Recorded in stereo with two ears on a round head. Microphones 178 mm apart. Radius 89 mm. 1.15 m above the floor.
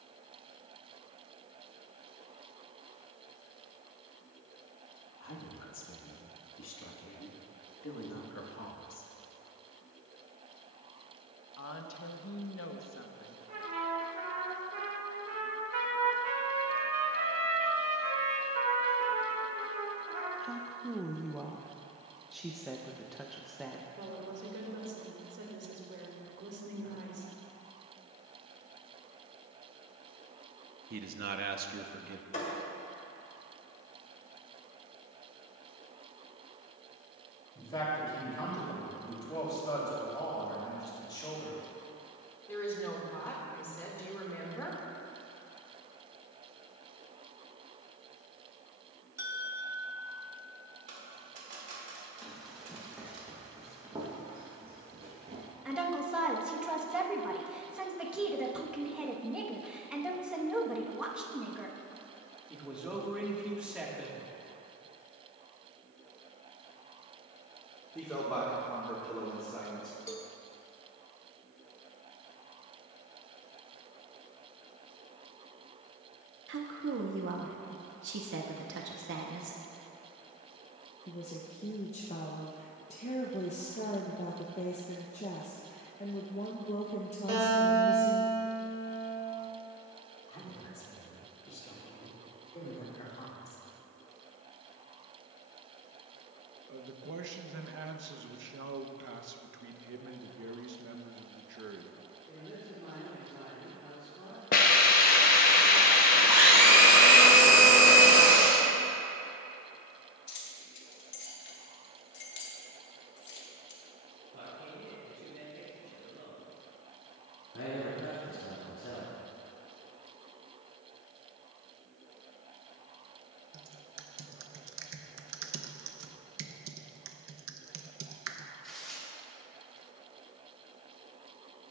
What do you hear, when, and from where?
5.2 s a woman speaking: 70° left (ahead or behind), 1.3 m
11.6 s a woman speaking: 70° left (ahead or behind), 0.8 m
13.5 s a trumpet: 45° right (ahead or behind), 3 m
20.4 s a woman speaking: centre (ahead or behind), 0.5 m
24.0 s a woman speaking: 60° right (ahead or behind), 2 m
30.9 s a man speaking: 50° right (ahead or behind), 0.7 m
32.3 s a thud: 35° left (ahead or behind), 1.8 m
37.5 s a man speaking: 20° left (ahead or behind), 3 m
42.5 s a woman speaking: 10° left (ahead or behind), 1.8 m
49.2 s a bell: 15° right (ahead or behind), 0.8 m
50.9 s a dropped coin: 40° right (ahead or behind), 1.8 m
52.2 s running footsteps: centre (ahead or behind), 2.5 m; by 55.5 s 35° right (ahead or behind), 3 m
55.6 s a woman speaking: 5° right (ahead or behind), 1.1 m
62.5 s a man speaking: 5° right (ahead or behind), 1.5 m
68.0 s a man speaking: 5° left (ahead or behind), 1.4 m
70.1 s a cowbell: 15° left (ahead or behind), 0.8 m
76.5 s a woman speaking: 60° right (ahead or behind), 0.8 m
81.1 s a woman speaking: 35° left (ahead or behind), 0.7 m
87.3 s a guitar: 25° right (ahead or behind), 2.5 m
90.3 s a woman speaking: 30° left (ahead or behind), 2 m
96.7 s a man speaking: 60° right (ahead or behind), 0.8 m
102.3 s a man speaking: 5° right (ahead or behind), 2.5 m
104.5 s a hiss: 45° left (ahead or behind), 0.8 m
106.3 s a blender: 15° right (ahead or behind), 3 m
110.3 s keys jangling: 60° left (ahead or behind), 1.4 m
114.3 s a man speaking: 65° right (ahead or behind), 3 m
117.5 s a man speaking: 70° left (ahead or behind), 2.5 m
123.5 s typing on a keyboard: 70° right (ahead or behind), 0.7 m
128.6 s tearing paper: 5° left (ahead or behind), 2.0 m